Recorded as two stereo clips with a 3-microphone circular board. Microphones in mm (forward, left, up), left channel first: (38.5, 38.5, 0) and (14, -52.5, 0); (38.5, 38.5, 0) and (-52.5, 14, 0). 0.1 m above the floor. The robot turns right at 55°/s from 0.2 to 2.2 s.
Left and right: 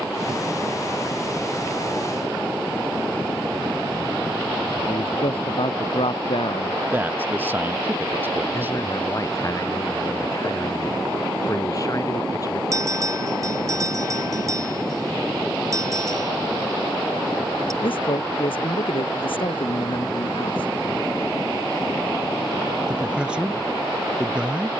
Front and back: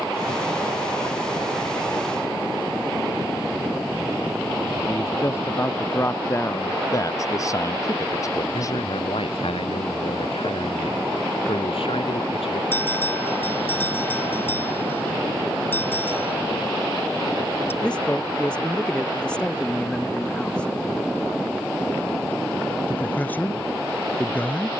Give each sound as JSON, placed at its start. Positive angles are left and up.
{"t": 4.9, "sound": "a man speaking", "azimuth_deg": 75}
{"t": 6.9, "sound": "a man speaking", "azimuth_deg": -35}
{"t": 8.5, "sound": "a man speaking", "azimuth_deg": 25}
{"t": 12.7, "sound": "a bell", "azimuth_deg": -50}
{"t": 17.8, "sound": "a man speaking", "azimuth_deg": 95}
{"t": 22.9, "sound": "a man speaking", "azimuth_deg": -35}